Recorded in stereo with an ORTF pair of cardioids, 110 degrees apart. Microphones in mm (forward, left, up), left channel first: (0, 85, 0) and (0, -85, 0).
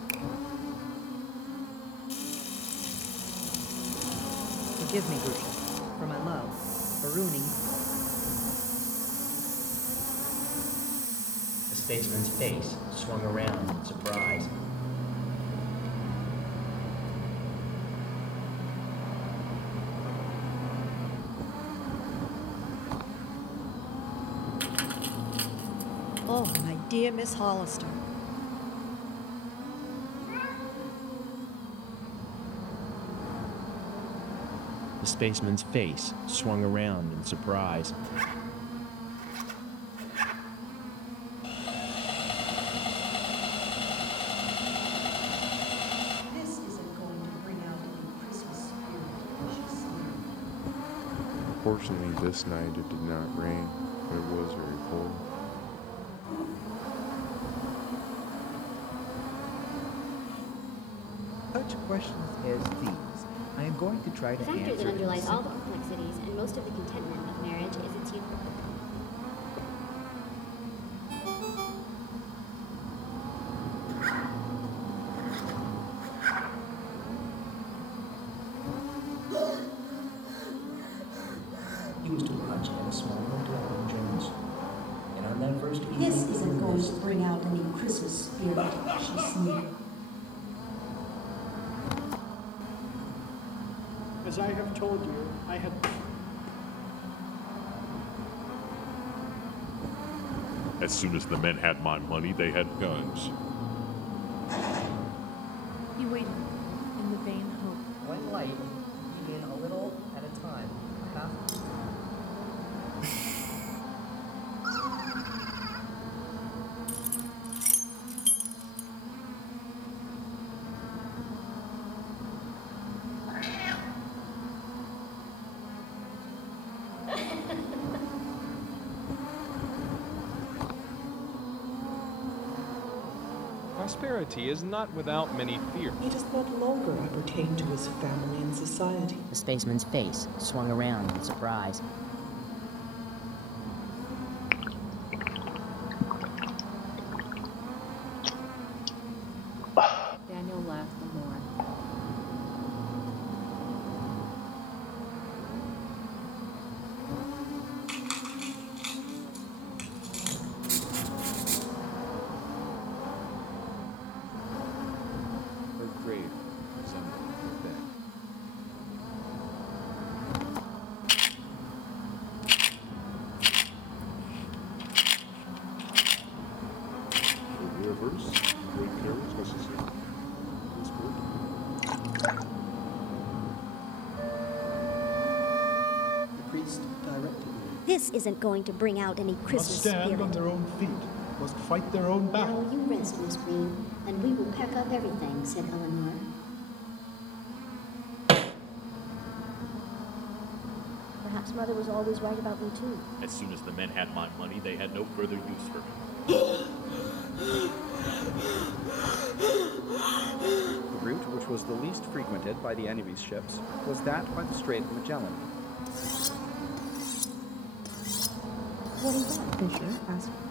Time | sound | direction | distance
0.1 | a finger snap | 20° right | 1.4 m
2.1 | frying | 40° left | 4.5 m
4.8 | a man speaking | straight ahead | 1.8 m
6.5 | a hiss | 20° right | 1.9 m
11.7 | a man speaking | 5° left | 7.5 m
14.0 | a microwave | 60° right | 5 m
24.6 | a squeak | 10° right | 1.5 m
26.3 | a woman speaking | 40° left | 1.2 m
30.2 | a cat meowing | 40° left | 9.5 m
35.0 | a man speaking | 45° right | 0.6 m
38.0 | a zipper | 50° right | 3.5 m
41.4 | sawing | 35° left | 6 m
46.3 | a woman speaking | 65° right | 8.5 m
51.6 | a man speaking | 50° left | 0.7 m
56.2 | a toilet flushing | 35° left | 5.5 m
61.5 | a man speaking | 60° left | 1.2 m
64.4 | a woman speaking | 45° left | 4.5 m
68.3 | a thud | 65° left | 3 m
71.1 | a ringtone | 55° right | 3.5 m
73.9 | a zipper | 60° right | 7 m
79.3 | breathing | 20° right | 4 m
82.0 | a man speaking | 35° right | 7.5 m
86.0 | a woman speaking | 30° right | 9.5 m
88.5 | laughter | 35° left | 8 m
94.2 | a man speaking | 50° left | 3.5 m
95.8 | a door slam | 55° left | 4 m
100.8 | a man speaking | 55° left | 1.2 m
102.8 | a man speaking | 45° right | 1.1 m
104.5 | a gunshot | 15° left | 7.5 m
106.0 | a woman speaking | 70° left | 2.0 m
108.0 | a man speaking | 15° right | 7 m
111.5 | cutlery clinking | 25° right | 8 m
113.0 | breathing | 55° right | 0.6 m
114.6 | laughter | 15° right | 2 m
116.9 | keys jangling | straight ahead | 3 m
123.3 | a cat meowing | 60° left | 6 m
127.1 | a giggle | 5° left | 7 m
133.8 | a man speaking | 5° right | 0.8 m
136.0 | a woman speaking | 45° right | 4.5 m
139.3 | a man speaking | 25° right | 0.6 m
144.5 | a gasp | 55° left | 0.5 m
150.3 | a woman speaking | straight ahead | 3.5 m
151.6 | dishes clattering | 55° left | 4 m
157.9 | a squeak | 5° right | 9.5 m
160.6 | writing | 60° right | 3.5 m
165.8 | a man speaking | 60° right | 1.1 m
171.1 | a camera shutter | 50° left | 0.8 m
177.5 | a man speaking | 40° left | 2 m
181.8 | dripping | 20° left | 1.0 m
184.2 | a flute | 20° right | 0.6 m
186.4 | a man speaking | 30° left | 4 m
187.9 | a woman speaking | 55° left | 0.5 m
189.4 | a man speaking | 40° left | 3 m
192.3 | a woman speaking | 50° left | 5 m
198.3 | hammering | 35° right | 0.8 m
201.2 | a woman speaking | 25° right | 2 m
203.2 | a man speaking | 50° right | 2 m
206.3 | breathing | 45° left | 1.9 m
210.9 | a man speaking | 10° left | 1.2 m
215.9 | cutlery clinking | 25° left | 2.5 m
219.0 | a woman speaking | 20° right | 2.0 m